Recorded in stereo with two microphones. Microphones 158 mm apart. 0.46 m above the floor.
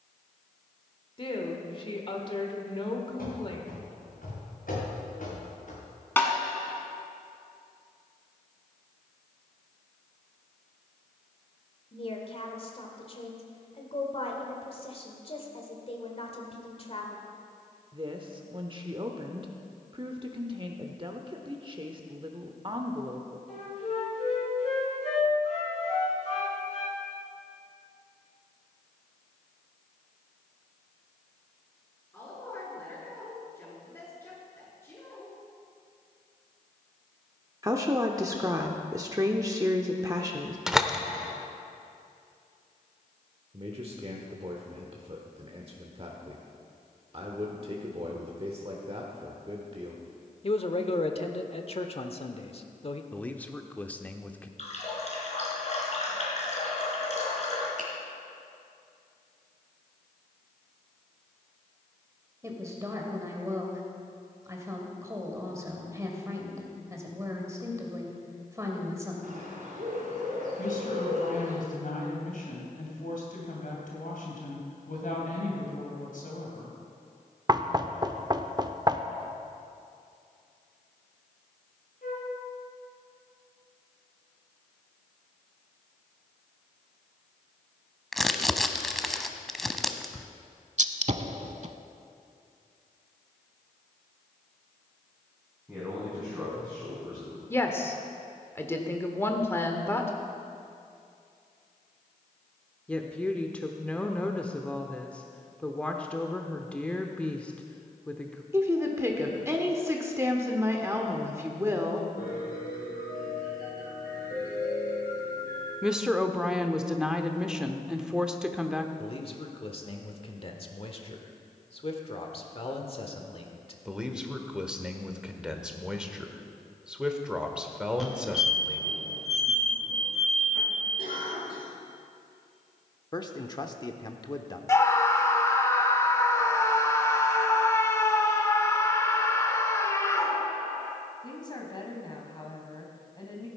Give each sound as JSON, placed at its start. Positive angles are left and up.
{"t": 1.2, "sound": "a woman speaking", "side_deg": 40, "distance_m": 1.7}
{"t": 3.2, "sound": "running footsteps", "side_deg": 80, "distance_m": 6.0}
{"t": 6.2, "sound": "tapping", "side_deg": 15, "distance_m": 2.5}
{"t": 11.9, "sound": "a woman speaking", "side_deg": 45, "distance_m": 1.9}
{"t": 17.9, "sound": "a woman speaking", "side_deg": -35, "distance_m": 0.9}
{"t": 23.5, "sound": "a flute", "side_deg": 45, "distance_m": 5.0}
{"t": 32.1, "sound": "a woman speaking", "side_deg": 20, "distance_m": 5.0}
{"t": 37.6, "sound": "a woman speaking", "side_deg": -20, "distance_m": 0.8}
{"t": 40.7, "sound": "a door slam", "side_deg": -5, "distance_m": 0.9}
{"t": 43.5, "sound": "a man speaking", "side_deg": -40, "distance_m": 1.3}
{"t": 50.4, "sound": "a man speaking", "side_deg": 45, "distance_m": 0.9}
{"t": 53.1, "sound": "a man speaking", "side_deg": 10, "distance_m": 0.8}
{"t": 54.6, "sound": "a running tap", "side_deg": 50, "distance_m": 3.5}
{"t": 57.8, "sound": "a finger snap", "side_deg": -70, "distance_m": 2.5}
{"t": 62.4, "sound": "a woman speaking", "side_deg": -20, "distance_m": 2.5}
{"t": 69.2, "sound": "a bird", "side_deg": -65, "distance_m": 3.5}
{"t": 70.6, "sound": "a woman speaking", "side_deg": 70, "distance_m": 2.5}
{"t": 77.5, "sound": "knocking", "side_deg": -25, "distance_m": 0.5}
{"t": 82.0, "sound": "a flute", "side_deg": 70, "distance_m": 5.0}
{"t": 88.1, "sound": "crumpling", "side_deg": 0, "distance_m": 0.8}
{"t": 90.8, "sound": "a gunshot", "side_deg": -55, "distance_m": 0.6}
{"t": 95.7, "sound": "a man speaking", "side_deg": -10, "distance_m": 4.5}
{"t": 97.5, "sound": "a woman speaking", "side_deg": 15, "distance_m": 1.2}
{"t": 102.9, "sound": "a woman speaking", "side_deg": 10, "distance_m": 0.8}
{"t": 108.5, "sound": "a woman speaking", "side_deg": -15, "distance_m": 1.4}
{"t": 112.2, "sound": "a piano", "side_deg": 80, "distance_m": 4.5}
{"t": 115.8, "sound": "a woman speaking", "side_deg": -5, "distance_m": 0.9}
{"t": 119.0, "sound": "a man speaking", "side_deg": 40, "distance_m": 1.4}
{"t": 123.8, "sound": "a man speaking", "side_deg": -5, "distance_m": 1.3}
{"t": 128.0, "sound": "a fire alarm", "side_deg": 0, "distance_m": 2.5}
{"t": 131.0, "sound": "a cough", "side_deg": 80, "distance_m": 6.0}
{"t": 133.1, "sound": "a man speaking", "side_deg": 30, "distance_m": 0.9}
{"t": 134.7, "sound": "a scream", "side_deg": 20, "distance_m": 1.0}
{"t": 141.2, "sound": "a woman speaking", "side_deg": 30, "distance_m": 2.5}